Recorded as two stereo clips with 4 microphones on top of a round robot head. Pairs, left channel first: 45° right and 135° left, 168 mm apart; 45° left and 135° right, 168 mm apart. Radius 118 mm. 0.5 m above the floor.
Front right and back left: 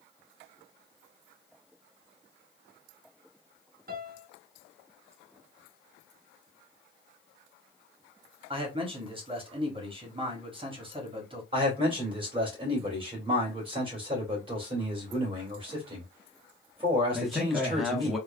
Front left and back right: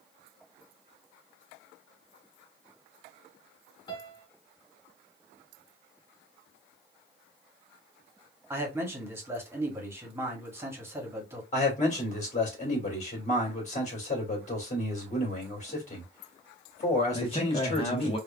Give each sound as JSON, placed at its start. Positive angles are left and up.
{"t": 3.9, "sound": "a piano", "azimuth_deg": 110, "distance_m": 1.0}
{"t": 8.5, "sound": "a man speaking", "azimuth_deg": 160, "distance_m": 1.5}
{"t": 11.5, "sound": "a man speaking", "azimuth_deg": 80, "distance_m": 2.5}
{"t": 17.1, "sound": "a man speaking", "azimuth_deg": 45, "distance_m": 1.1}